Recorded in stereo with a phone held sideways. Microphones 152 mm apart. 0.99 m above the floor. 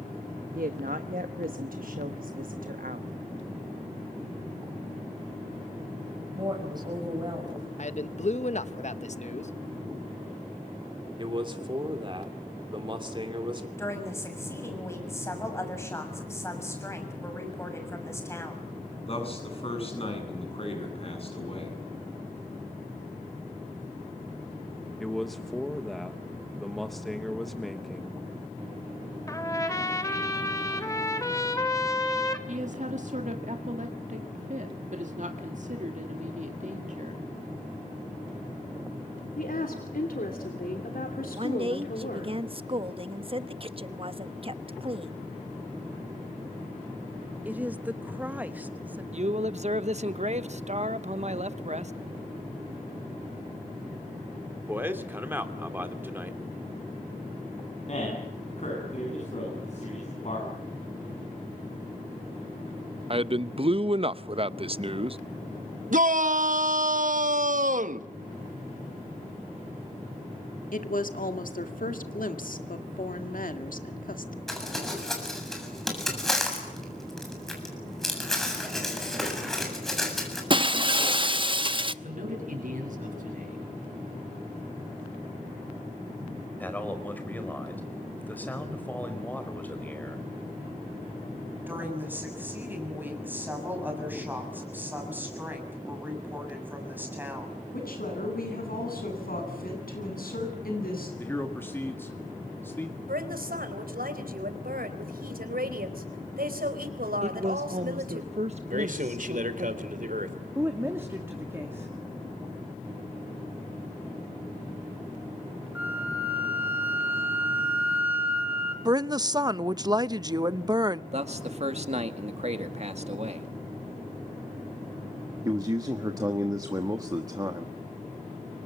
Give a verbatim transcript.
He had not yet risen to show his visitor out. Morton was overwhelmed. I had been blue enough about this news. It was for that the Mustanger was... During the succeeding weeks, several other shots of some strength were reported from this town. Thus, the first night in the crater passed away. It was for that the Mustanger was making. He has had a sort of epileptic fit, but is not considered in immediate danger. He asked interestedly about her school. One day, she work. began scolding and said the kitchen wasn't kept clean. It is the Christ. You will observe this engraved star upon my left breast. Boys, cut them out. I'll buy them tonight. And Kirk cleared his throat with a series of bark. I had been blue enough without this news. Goal! It was almost their first glimpse of foreign manners and customs. The noted Indians of today had all at once realized the sound of falling water was in the air. During the succeeding weeks, several other shots of some strength were reported from this town. Which letter we have also thought fit to insert in this. The hero proceeds. Sleep. Bring the sun which lighted you and burned with heat and radiance. They so equal are it that all similitude. Very soon she led her cubs into the earth. Who administered to the case? Burn the sun which lighted you and burned. Thus the first night in the crater passed away. He was using her tongue in this way most of the time.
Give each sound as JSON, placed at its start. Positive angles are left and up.
{"t": 0.6, "sound": "a woman speaking", "side_deg": -75, "distance_m": 1.0}
{"t": 6.3, "sound": "a woman speaking", "side_deg": -30, "distance_m": 6.5}
{"t": 7.8, "sound": "a man speaking", "side_deg": 50, "distance_m": 1.0}
{"t": 11.2, "sound": "a man speaking", "side_deg": -35, "distance_m": 3.0}
{"t": 13.8, "sound": "a woman speaking", "side_deg": 20, "distance_m": 7.0}
{"t": 19.1, "sound": "a man speaking", "side_deg": 40, "distance_m": 8.5}
{"t": 25.0, "sound": "a man speaking", "side_deg": 0, "distance_m": 1.4}
{"t": 29.3, "sound": "a trumpet", "side_deg": 25, "distance_m": 2.0}
{"t": 32.5, "sound": "a woman speaking", "side_deg": -55, "distance_m": 2.0}
{"t": 39.4, "sound": "a woman speaking", "side_deg": 75, "distance_m": 3.0}
{"t": 41.3, "sound": "a woman speaking", "side_deg": -40, "distance_m": 1.2}
{"t": 47.5, "sound": "a woman speaking", "side_deg": -10, "distance_m": 1.3}
{"t": 49.1, "sound": "a man speaking", "side_deg": -50, "distance_m": 1.0}
{"t": 54.7, "sound": "a man speaking", "side_deg": -15, "distance_m": 2.5}
{"t": 57.9, "sound": "a man speaking", "side_deg": 50, "distance_m": 9.0}
{"t": 63.1, "sound": "a man speaking", "side_deg": -40, "distance_m": 0.7}
{"t": 65.9, "sound": "a shout", "side_deg": -65, "distance_m": 1.1}
{"t": 70.7, "sound": "a woman speaking", "side_deg": 70, "distance_m": 1.9}
{"t": 74.5, "sound": "crumpling", "side_deg": 5, "distance_m": 7.5}
{"t": 80.5, "sound": "breaking glass", "side_deg": -35, "distance_m": 0.8}
{"t": 82.0, "sound": "a man speaking", "side_deg": -60, "distance_m": 9.5}
{"t": 86.6, "sound": "a man speaking", "side_deg": 10, "distance_m": 5.0}
{"t": 91.7, "sound": "a woman speaking", "side_deg": -10, "distance_m": 7.0}
{"t": 97.7, "sound": "a woman speaking", "side_deg": 80, "distance_m": 9.0}
{"t": 101.2, "sound": "a man speaking", "side_deg": 15, "distance_m": 1.9}
{"t": 103.1, "sound": "a woman speaking", "side_deg": -85, "distance_m": 4.0}
{"t": 107.2, "sound": "a woman speaking", "side_deg": -50, "distance_m": 1.1}
{"t": 108.7, "sound": "a man speaking", "side_deg": -65, "distance_m": 3.5}
{"t": 110.5, "sound": "a woman speaking", "side_deg": -15, "distance_m": 2.5}
{"t": 115.8, "sound": "a flute", "side_deg": -10, "distance_m": 4.0}
{"t": 118.8, "sound": "a woman speaking", "side_deg": -30, "distance_m": 0.7}
{"t": 121.1, "sound": "a man speaking", "side_deg": -50, "distance_m": 1.9}
{"t": 125.5, "sound": "a man speaking", "side_deg": -25, "distance_m": 1.4}